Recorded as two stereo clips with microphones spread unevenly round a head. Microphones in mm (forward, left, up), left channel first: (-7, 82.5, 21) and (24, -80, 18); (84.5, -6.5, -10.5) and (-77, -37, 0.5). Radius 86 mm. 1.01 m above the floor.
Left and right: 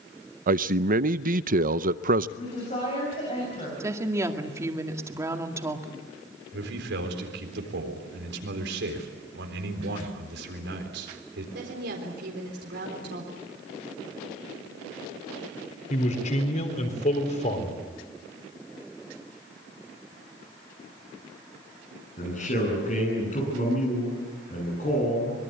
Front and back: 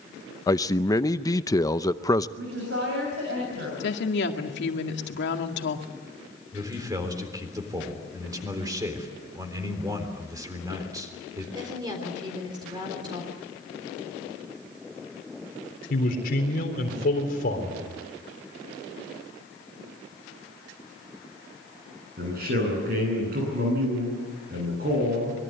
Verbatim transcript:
I see many details at present. We desire to enter. Set in the oven a few minutes to brown on top. If he fails to keep the bowl and its mother safe on any one of the three nights, his... Set in the oven a few minutes to brown on top. He was genial and full of fun. And Sherry Payne took the mule and the corn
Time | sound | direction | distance
0.5 | a man speaking | 55° right | 0.7 m
2.4 | a woman speaking | 160° left | 7.5 m
3.8 | a woman speaking | 5° right | 2 m
6.5 | a man speaking | 100° right | 4 m
11.6 | a woman speaking | 105° right | 4 m
15.9 | a man speaking | 55° left | 4 m
22.2 | a man speaking | 150° left | 10 m